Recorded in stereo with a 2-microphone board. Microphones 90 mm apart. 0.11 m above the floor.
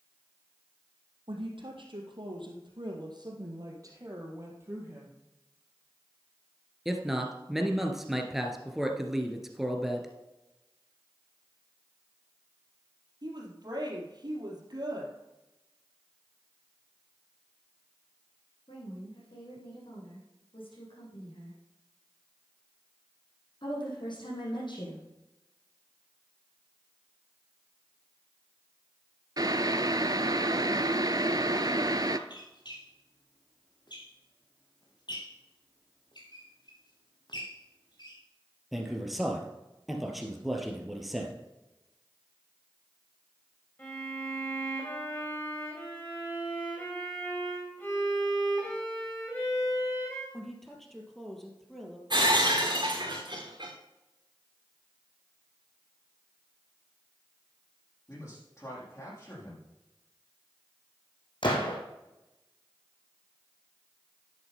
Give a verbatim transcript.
When he touched her clothes, a thrill of something like terror went through him. If not, many months might pass before it could leave its coral bed. He was brave. He was good. Ringling, her favorite maid of honor, was to accompany her. How about the first time I met you? Vancouver saw it and thought she was blushing at what he said. When he touched her clothes, a thrill of... We must try to capture him.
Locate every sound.
1.3 s a woman speaking: 70° right (ahead or behind), 3.5 m; by 5.2 s 20° right (ahead or behind), 3.5 m
6.8 s a man speaking: 5° right (ahead or behind), 1.6 m
13.2 s a woman speaking: 50° right (ahead or behind), 3.5 m
18.7 s a woman speaking: 75° left (ahead or behind), 6 m
23.6 s a woman speaking: 60° left (ahead or behind), 5 m
29.4 s boiling: 50° right (ahead or behind), 0.6 m
32.3 s a squeak: 55° left (ahead or behind), 3 m
38.7 s a man speaking: centre (ahead or behind), 2.5 m
43.8 s a violin: 20° left (ahead or behind), 4 m
50.3 s a woman speaking: 5° left (ahead or behind), 2.5 m
52.1 s breaking glass: 55° right (ahead or behind), 3 m
58.1 s a man speaking: 35° left (ahead or behind), 5 m
61.4 s a gunshot: 65° left (ahead or behind), 2.5 m